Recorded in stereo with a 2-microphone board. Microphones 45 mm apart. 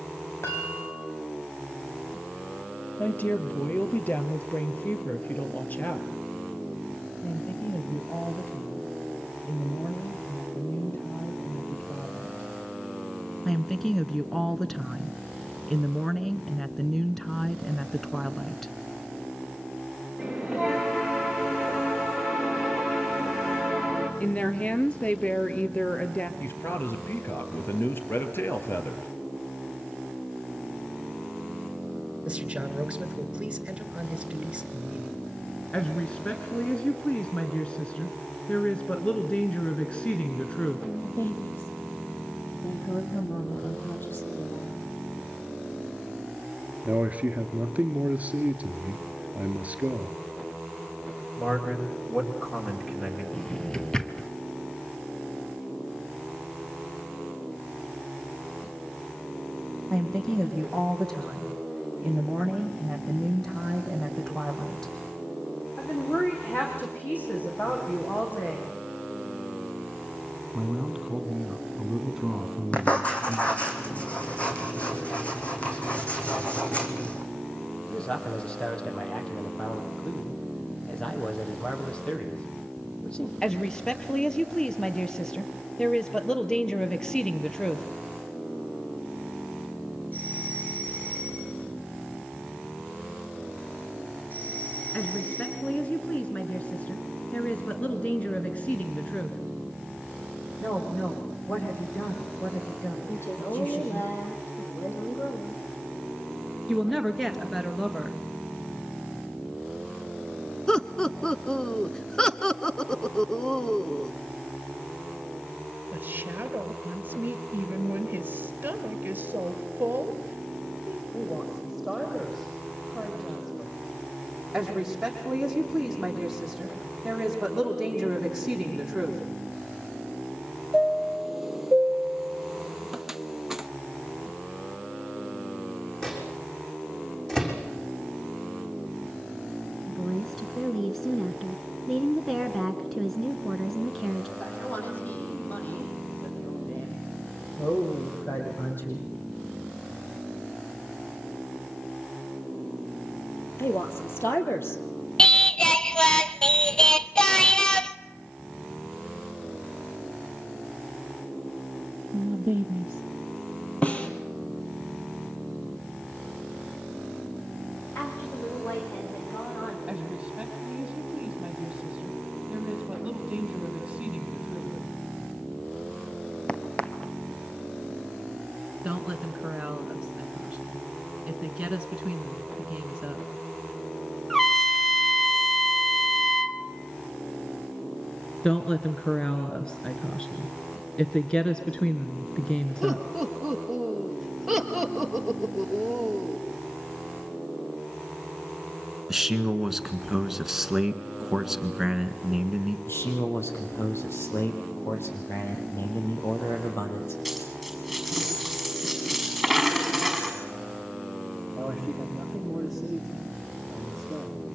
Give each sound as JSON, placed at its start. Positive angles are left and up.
{"t": 0.4, "sound": "a chime", "side_deg": 75, "distance_m": 6.5}
{"t": 3.0, "sound": "a woman speaking", "side_deg": 40, "distance_m": 2.5}
{"t": 7.2, "sound": "a woman speaking", "side_deg": 45, "distance_m": 2.5}
{"t": 13.4, "sound": "a woman speaking", "side_deg": 5, "distance_m": 1.1}
{"t": 20.2, "sound": "a bell", "side_deg": 5, "distance_m": 7.5}
{"t": 24.2, "sound": "a woman speaking", "side_deg": 30, "distance_m": 2.0}
{"t": 26.4, "sound": "a man speaking", "side_deg": 55, "distance_m": 2.5}
{"t": 32.2, "sound": "a man speaking", "side_deg": -20, "distance_m": 2.5}
{"t": 35.7, "sound": "a woman speaking", "side_deg": 25, "distance_m": 1.8}
{"t": 40.9, "sound": "a woman speaking", "side_deg": 55, "distance_m": 3.5}
{"t": 46.9, "sound": "a man speaking", "side_deg": -35, "distance_m": 1.7}
{"t": 51.4, "sound": "a man speaking", "side_deg": 5, "distance_m": 8.0}
{"t": 53.3, "sound": "a drawer", "side_deg": 15, "distance_m": 1.3}
{"t": 59.9, "sound": "a woman speaking", "side_deg": 15, "distance_m": 6.0}
{"t": 65.8, "sound": "a woman speaking", "side_deg": 45, "distance_m": 7.5}
{"t": 70.5, "sound": "a man speaking", "side_deg": -10, "distance_m": 3.5}
{"t": 72.7, "sound": "writing", "side_deg": 30, "distance_m": 3.0}
{"t": 77.9, "sound": "a man speaking", "side_deg": 25, "distance_m": 4.0}
{"t": 83.4, "sound": "a woman speaking", "side_deg": 15, "distance_m": 2.5}
{"t": 90.1, "sound": "a doorbell", "side_deg": 40, "distance_m": 6.5}
{"t": 94.9, "sound": "a woman speaking", "side_deg": 30, "distance_m": 2.0}
{"t": 100.6, "sound": "a woman speaking", "side_deg": 35, "distance_m": 8.0}
{"t": 103.0, "sound": "a woman speaking", "side_deg": 60, "distance_m": 5.5}
{"t": 106.7, "sound": "a woman speaking", "side_deg": 5, "distance_m": 2.0}
{"t": 110.7, "sound": "laughter", "side_deg": 15, "distance_m": 1.1}
{"t": 115.9, "sound": "a woman speaking", "side_deg": -40, "distance_m": 2.0}
{"t": 121.1, "sound": "a woman speaking", "side_deg": 5, "distance_m": 5.5}
{"t": 124.5, "sound": "a woman speaking", "side_deg": -5, "distance_m": 6.0}
{"t": 130.7, "sound": "a chime", "side_deg": -10, "distance_m": 0.6}
{"t": 136.0, "sound": "a microwave", "side_deg": 15, "distance_m": 7.0}
{"t": 139.9, "sound": "a woman speaking", "side_deg": 5, "distance_m": 1.4}
{"t": 144.4, "sound": "a man speaking", "side_deg": 40, "distance_m": 6.0}
{"t": 147.6, "sound": "a man speaking", "side_deg": 50, "distance_m": 5.5}
{"t": 153.6, "sound": "a woman speaking", "side_deg": 60, "distance_m": 2.5}
{"t": 155.2, "sound": "singing", "side_deg": 15, "distance_m": 0.6}
{"t": 162.1, "sound": "a woman speaking", "side_deg": -30, "distance_m": 1.2}
{"t": 163.8, "sound": "a snare drum", "side_deg": 30, "distance_m": 2.5}
{"t": 167.9, "sound": "a woman speaking", "side_deg": 55, "distance_m": 8.0}
{"t": 169.9, "sound": "a woman speaking", "side_deg": -20, "distance_m": 4.5}
{"t": 176.5, "sound": "a crack", "side_deg": 30, "distance_m": 1.2}
{"t": 178.8, "sound": "a woman speaking", "side_deg": -20, "distance_m": 1.3}
{"t": 184.3, "sound": "a trumpet", "side_deg": 5, "distance_m": 1.0}
{"t": 188.4, "sound": "a woman speaking", "side_deg": 20, "distance_m": 1.6}
{"t": 192.8, "sound": "laughter", "side_deg": -5, "distance_m": 3.0}
{"t": 199.1, "sound": "a man speaking", "side_deg": -10, "distance_m": 1.6}
{"t": 202.9, "sound": "a man speaking", "side_deg": 65, "distance_m": 4.5}
{"t": 207.2, "sound": "a dropped coin", "side_deg": 0, "distance_m": 6.0}
{"t": 211.5, "sound": "a man speaking", "side_deg": 0, "distance_m": 7.0}